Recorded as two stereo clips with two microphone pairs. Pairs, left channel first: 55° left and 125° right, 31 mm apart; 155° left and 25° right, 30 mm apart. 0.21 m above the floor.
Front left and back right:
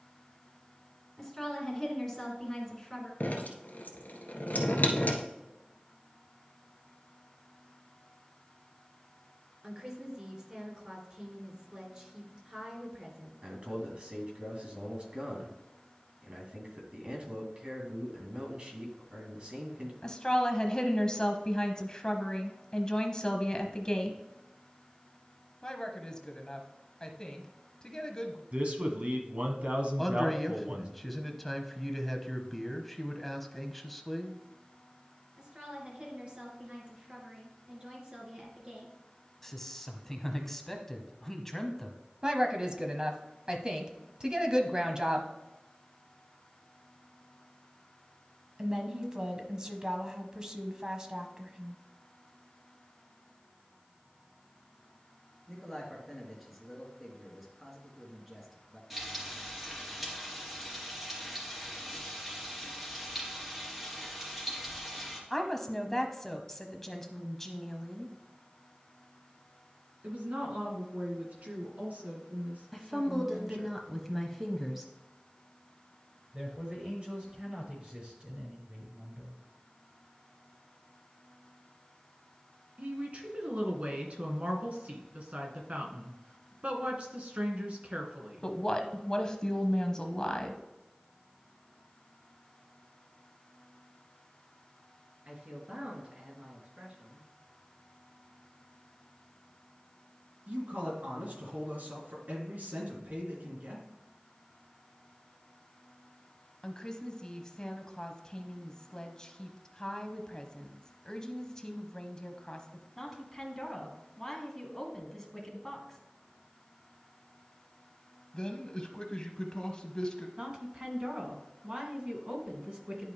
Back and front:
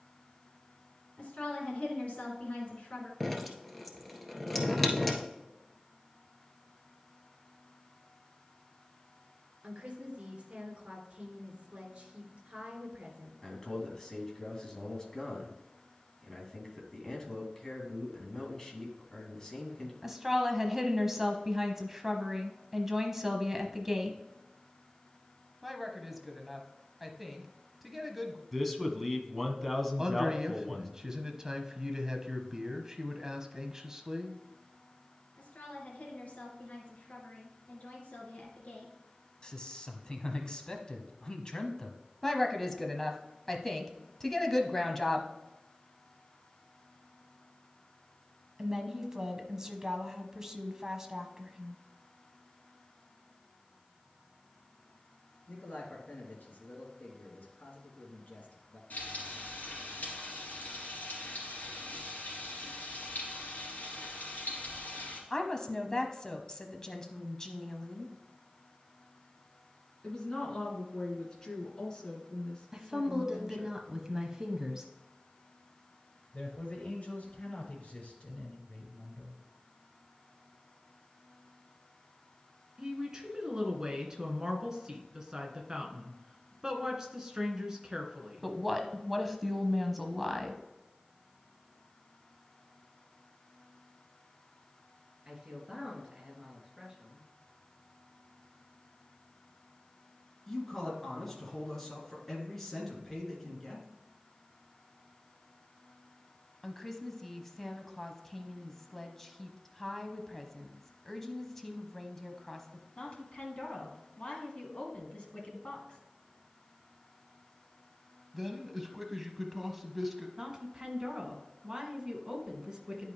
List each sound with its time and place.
1.2 s a woman speaking: 135° left, 3 m
3.2 s dripping: 70° left, 1.5 m
9.6 s a woman speaking: 65° right, 2.5 m
13.4 s a man speaking: 145° right, 2 m
20.0 s a woman speaking: 35° left, 1.1 m
25.6 s a woman speaking: 55° left, 1.1 m
28.5 s a man speaking: 120° right, 1.5 m
30.0 s a man speaking: 20° right, 1.0 m
35.4 s a woman speaking: 175° left, 2.5 m
39.4 s a man speaking: 120° left, 1.1 m
42.2 s a woman speaking: 140° right, 1.0 m
48.6 s a woman speaking: 75° right, 1.2 m
55.5 s a man speaking: 145° left, 3 m
58.9 s frying: 150° left, 3 m
65.3 s a woman speaking: 115° left, 1.0 m
70.0 s a woman speaking: 140° right, 2.5 m
72.7 s a woman speaking: 45° right, 0.9 m
76.3 s a man speaking: 175° right, 3.5 m
82.8 s a woman speaking: 90° right, 1.9 m
88.4 s a woman speaking: 55° left, 1.0 m
95.2 s a man speaking: 90° right, 3 m
100.5 s a man speaking: 120° right, 2.5 m
106.6 s a woman speaking: 80° left, 1.0 m
113.0 s a woman speaking: 130° left, 2 m
118.3 s a man speaking: 55° left, 1.1 m
120.4 s a woman speaking: 85° right, 1.9 m